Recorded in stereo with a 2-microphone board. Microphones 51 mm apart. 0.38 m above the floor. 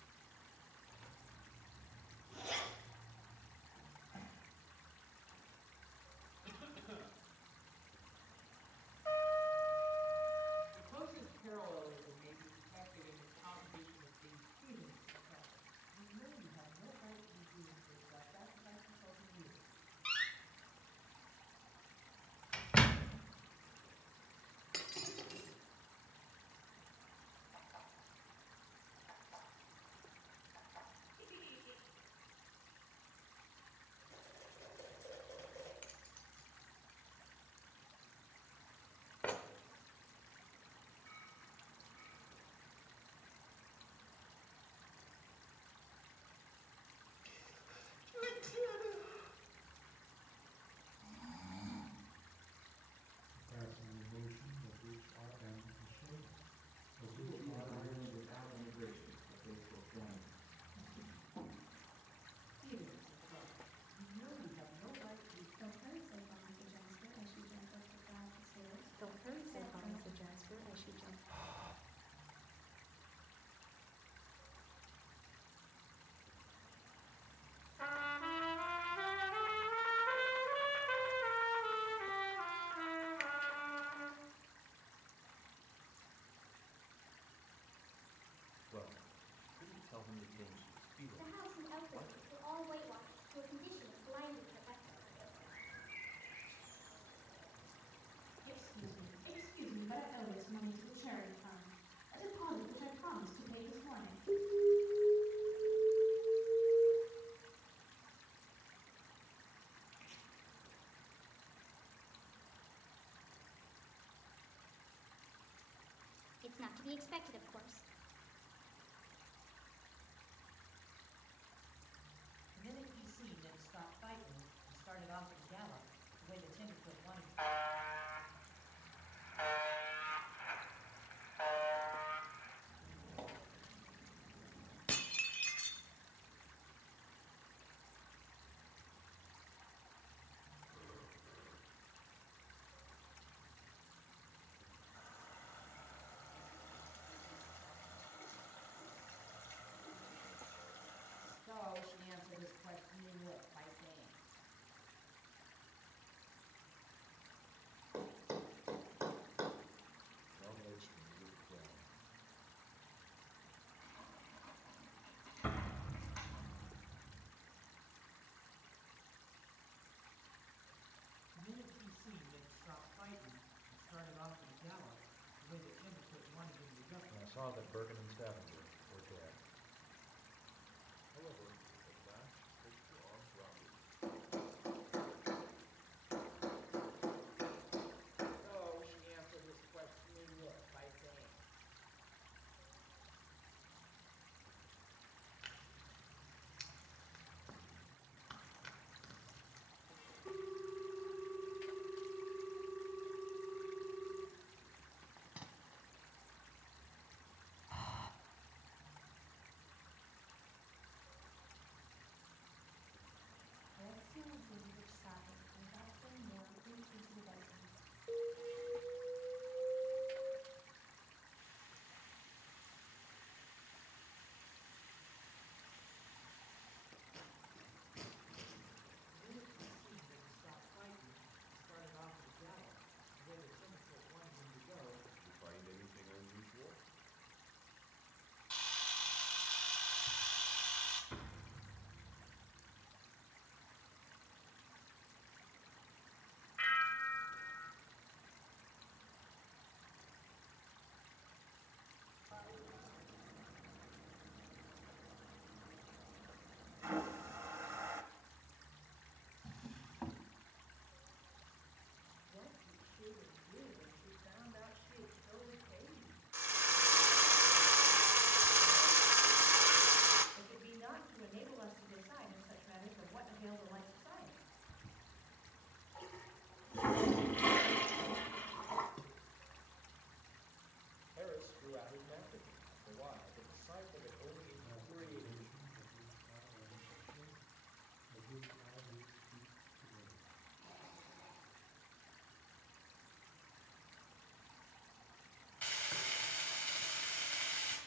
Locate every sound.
0.9 s a zipper: centre (ahead or behind), 4.5 m
3.7 s a cupboard door: 55° left (ahead or behind), 3 m
6.4 s a cough: 15° right (ahead or behind), 1.5 m
9.1 s a trumpet: 65° left (ahead or behind), 0.7 m
10.7 s a woman speaking: 25° right (ahead or behind), 3 m
14.6 s a woman speaking: 15° left (ahead or behind), 3 m
20.1 s a door slam: 20° left (ahead or behind), 0.6 m
24.7 s breaking glass: 5° left (ahead or behind), 2.5 m
27.5 s an alarm clock: 5° left (ahead or behind), 4.5 m
31.2 s a giggle: 60° left (ahead or behind), 3 m
34.1 s cutlery clinking: 70° left (ahead or behind), 3 m
35.8 s keys jangling: 30° left (ahead or behind), 0.9 m
41.0 s a clink: 60° left (ahead or behind), 3.5 m
47.2 s a sneeze: 20° left (ahead or behind), 1.3 m
50.9 s snoring: 10° left (ahead or behind), 4 m
53.4 s a man speaking: 55° left (ahead or behind), 2.5 m
57.1 s a man speaking: 30° left (ahead or behind), 4 m
60.8 s a drawer: 10° left (ahead or behind), 4 m
62.6 s a woman speaking: 20° left (ahead or behind), 3 m
65.6 s a woman speaking: 5° left (ahead or behind), 5 m
69.0 s a woman speaking: 25° right (ahead or behind), 0.8 m
71.3 s breathing: 35° right (ahead or behind), 0.9 m
77.8 s a trumpet: 10° left (ahead or behind), 1.2 m
83.2 s a finger snap: 20° right (ahead or behind), 0.6 m
88.7 s a man speaking: 45° left (ahead or behind), 1.1 m
91.2 s a woman speaking: 40° right (ahead or behind), 1.8 m
94.8 s a bird: 45° left (ahead or behind), 2.5 m
98.5 s a woman speaking: 65° left (ahead or behind), 3.5 m
104.3 s an alarm: 30° left (ahead or behind), 5 m
110.0 s chopping: centre (ahead or behind), 3.5 m
116.4 s a woman speaking: 15° right (ahead or behind), 0.8 m
122.6 s a man speaking: 5° left (ahead or behind), 2 m
127.4 s a buzzer: 40° left (ahead or behind), 1.4 m
132.7 s a squeak: 30° right (ahead or behind), 1.6 m
134.9 s dishes clattering: 30° left (ahead or behind), 0.8 m
140.6 s breathing: 10° left (ahead or behind), 1.7 m
144.9 s a running tap: 50° left (ahead or behind), 1.3 m
151.5 s a woman speaking: 5° left (ahead or behind), 2.5 m
157.9 s a thud: 65° right (ahead or behind), 1.4 m
160.4 s a man speaking: 15° right (ahead or behind), 1.1 m
163.8 s typing on a keyboard: 5° left (ahead or behind), 5.5 m
165.4 s an explosion: 40° left (ahead or behind), 0.7 m
171.3 s a man speaking: 40° right (ahead or behind), 2 m
177.1 s a man speaking: 30° left (ahead or behind), 1.0 m
181.1 s a man speaking: 25° left (ahead or behind), 0.9 m
184.0 s a thud: 55° left (ahead or behind), 2.5 m
188.4 s a woman speaking: 30° left (ahead or behind), 0.9 m
195.4 s tearing paper: 10° left (ahead or behind), 1.3 m
200.2 s a ringtone: 20° right (ahead or behind), 2 m
204.9 s a bell: 30° right (ahead or behind), 0.8 m
207.7 s breathing: 30° left (ahead or behind), 0.6 m
213.8 s a woman speaking: 10° left (ahead or behind), 2 m
218.1 s an alarm: 15° right (ahead or behind), 1.2 m
221.4 s frying: 15° left (ahead or behind), 5.5 m
226.9 s scissors: 15° left (ahead or behind), 2.5 m
229.1 s a man speaking: 20° left (ahead or behind), 1.5 m
235.1 s a man speaking: centre (ahead or behind), 0.8 m
238.5 s a camera shutter: 20° left (ahead or behind), 1.4 m
241.1 s an explosion: 5° left (ahead or behind), 0.8 m
246.6 s a bell: 30° left (ahead or behind), 0.8 m
252.3 s a toilet flushing: 65° right (ahead or behind), 0.7 m
259.4 s a drawer: 10° left (ahead or behind), 0.6 m
262.3 s a woman speaking: 40° right (ahead or behind), 1.5 m
266.3 s a drill: 50° right (ahead or behind), 0.7 m
270.4 s a woman speaking: 25° right (ahead or behind), 2.5 m
274.7 s a toilet flushing: 40° left (ahead or behind), 1.0 m
279.0 s a splash: 20° left (ahead or behind), 0.6 m
281.2 s a man speaking: 45° right (ahead or behind), 1.2 m
284.5 s a man speaking: 10° right (ahead or behind), 4.5 m
290.6 s a cough: 40° left (ahead or behind), 4.5 m
295.6 s frying: 35° left (ahead or behind), 2.0 m